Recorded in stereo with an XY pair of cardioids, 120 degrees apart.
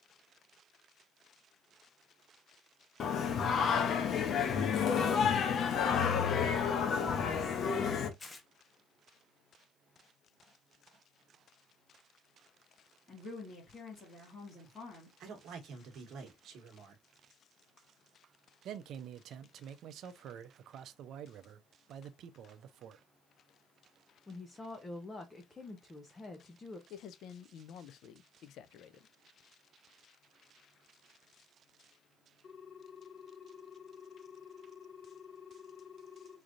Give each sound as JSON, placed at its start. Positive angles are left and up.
{"t": 3.0, "sound": "singing", "azimuth_deg": 50, "distance_m": 0.7}
{"t": 8.2, "sound": "tearing paper", "azimuth_deg": 20, "distance_m": 0.9}
{"t": 13.1, "sound": "a woman speaking", "azimuth_deg": 35, "distance_m": 2.0}
{"t": 15.2, "sound": "a man speaking", "azimuth_deg": -65, "distance_m": 1.2}
{"t": 18.6, "sound": "a man speaking", "azimuth_deg": -65, "distance_m": 0.6}
{"t": 24.3, "sound": "a woman speaking", "azimuth_deg": 20, "distance_m": 0.8}
{"t": 26.9, "sound": "a man speaking", "azimuth_deg": 65, "distance_m": 0.5}
{"t": 32.4, "sound": "a ringtone", "azimuth_deg": 45, "distance_m": 2.0}